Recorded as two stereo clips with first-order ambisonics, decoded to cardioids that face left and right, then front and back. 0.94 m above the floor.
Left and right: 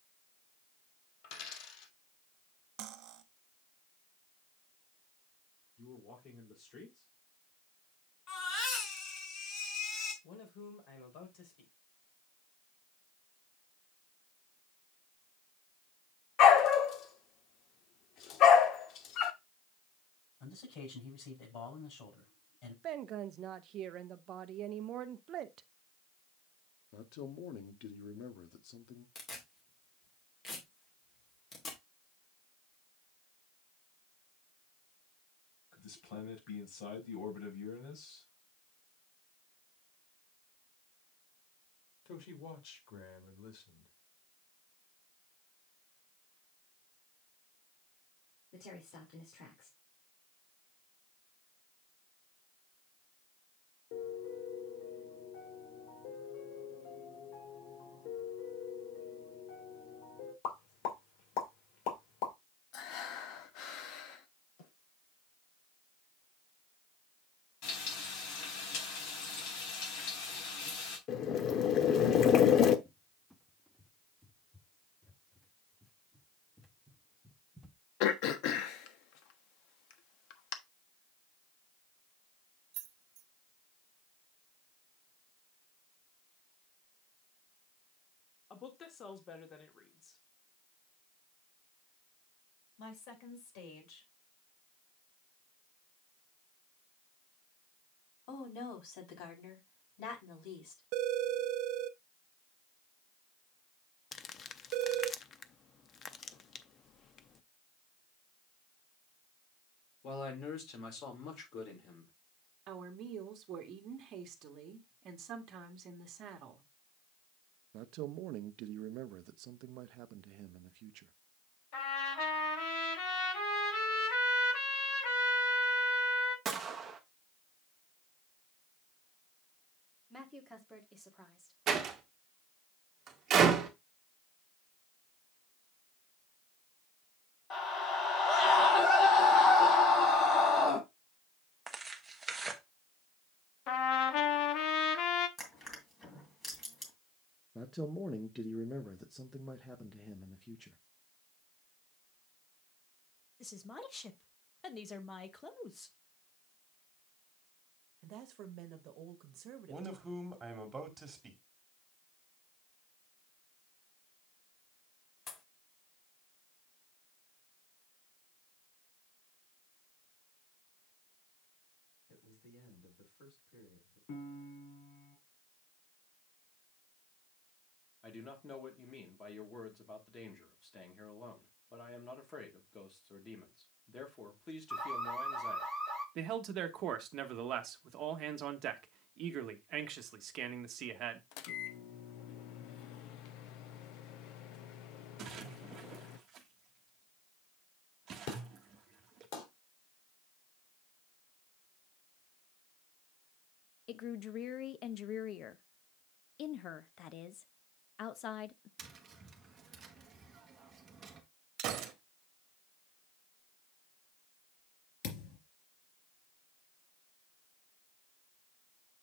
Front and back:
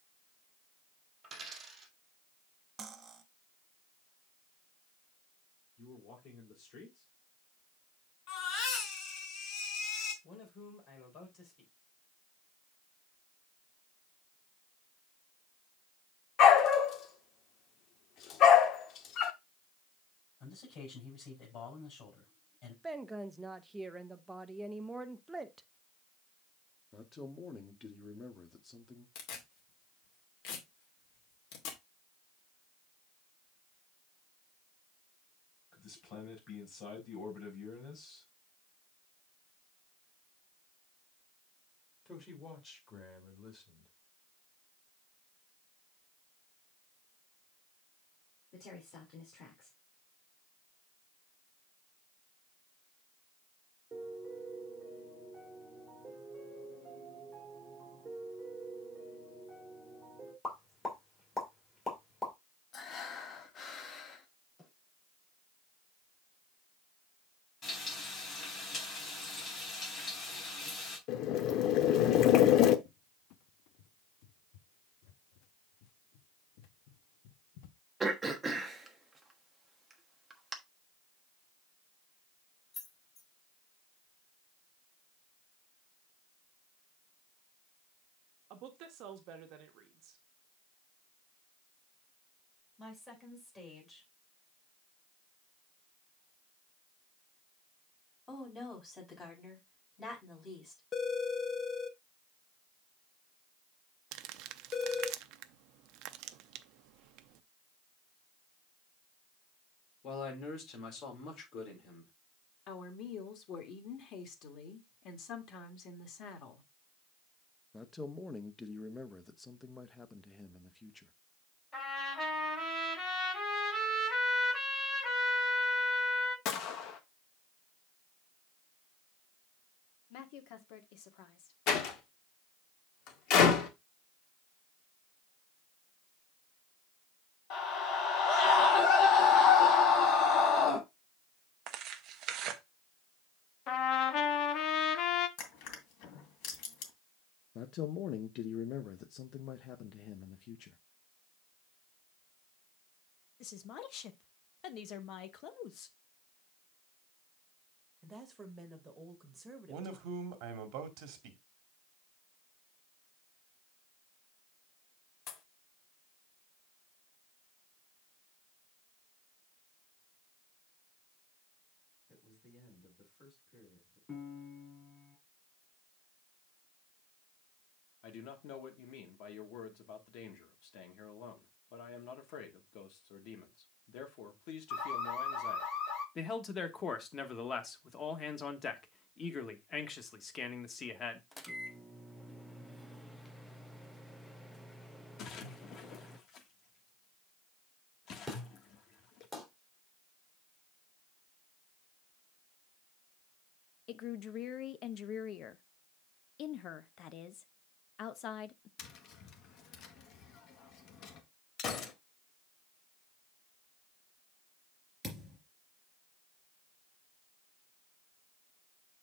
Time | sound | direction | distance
1.2 | a dropped coin | 110° left | 2.0 m
2.8 | cutlery clinking | 115° right | 1.1 m
5.8 | a man speaking | 45° left | 3.5 m
8.3 | a baby crying | 35° left | 3.5 m
10.2 | a man speaking | 60° left | 4 m
16.4 | a dog barking | 45° left | 1.0 m
20.4 | a man speaking | 50° left | 5 m
22.8 | a woman speaking | 100° right | 0.6 m
26.9 | a man speaking | 70° left | 1.4 m
29.1 | tearing paper | 25° left | 2.5 m
35.7 | a man speaking | 55° left | 5.5 m
42.0 | a man speaking | 70° left | 3 m
48.5 | a woman speaking | 50° left | 2.5 m
53.9 | a piano | 100° left | 2.5 m
60.4 | a pop | 80° left | 2.5 m
62.7 | breathing | 60° left | 1.2 m
64.6 | a bird | 85° left | 5.5 m
67.6 | frying | 70° left | 4.5 m
71.1 | boiling | 40° left | 0.9 m
72.8 | a cupboard door | 5° right | 0.8 m
78.0 | throat clearing | 100° left | 1.2 m
82.7 | keys jangling | 70° right | 0.8 m
88.5 | a woman speaking | 150° left | 1.5 m
92.8 | a woman speaking | 80° left | 3.5 m
98.3 | a woman speaking | 75° left | 5.5 m
100.9 | a phone ringing | 65° right | 0.6 m
104.1 | crumpling | 150° left | 0.6 m
110.0 | a man speaking | 50° left | 4 m
112.7 | a woman speaking | 40° right | 1.5 m
117.7 | a man speaking | 80° right | 0.6 m
121.7 | a trumpet | 80° left | 6 m
126.5 | a gunshot | 25° right | 1.2 m
130.1 | a woman speaking | 5° left | 1.8 m
131.7 | a door slam | 30° right | 1.8 m
137.5 | a scream | 35° left | 3 m
141.7 | tearing paper | 165° right | 0.9 m
143.7 | a trumpet | 50° left | 1.0 m
145.4 | crushing | 15° left | 2.5 m
147.6 | a man speaking | 5° left | 0.7 m
153.4 | a woman speaking | 20° left | 1.1 m
158.0 | a woman speaking | 110° right | 1.2 m
159.7 | a man speaking | 165° right | 1.8 m
165.3 | a pop | 30° left | 0.9 m
172.1 | a man speaking | 65° left | 6 m
174.1 | a piano | 75° left | 2 m
178.0 | a man speaking | 20° left | 2 m
184.7 | an alarm | 10° left | 2.5 m
186.2 | a man speaking | 60° right | 1.1 m
191.3 | a microwave | 90° left | 0.8 m
195.2 | a splash | 45° right | 1.4 m
198.3 | an explosion | 90° left | 3.5 m
203.9 | a woman speaking | 45° left | 0.6 m
208.8 | tapping | 25° right | 1.3 m
211.6 | a gunshot | 55° right | 1.5 m
215.0 | a thud | 90° left | 2.5 m